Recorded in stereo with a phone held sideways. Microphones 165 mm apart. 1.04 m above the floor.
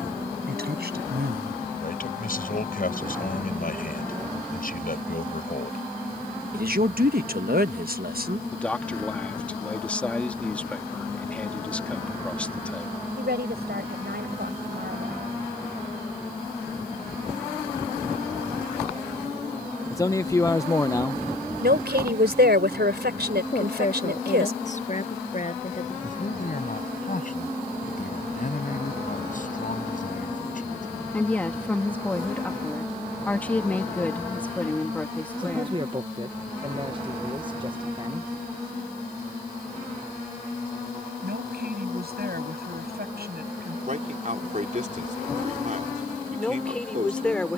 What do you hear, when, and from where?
0.5 s a man speaking: 75° right (ahead or behind)
1.8 s a man speaking: 60° left (ahead or behind)
6.5 s a man speaking: 65° right (ahead or behind)
8.5 s a man speaking: 10° left (ahead or behind)
13.2 s a woman speaking: 85° right
19.9 s a man speaking: 20° left (ahead or behind)
21.6 s a woman speaking: 85° right
23.5 s a woman speaking: 45° left (ahead or behind)
26.0 s a man speaking: 55° left (ahead or behind)
31.1 s a woman speaking: 10° left (ahead or behind)
35.4 s a man speaking: 30° right (ahead or behind)
41.2 s a woman speaking: 75° right (ahead or behind)
43.9 s a man speaking: 50° right (ahead or behind)
46.4 s a woman speaking: 5° left (ahead or behind)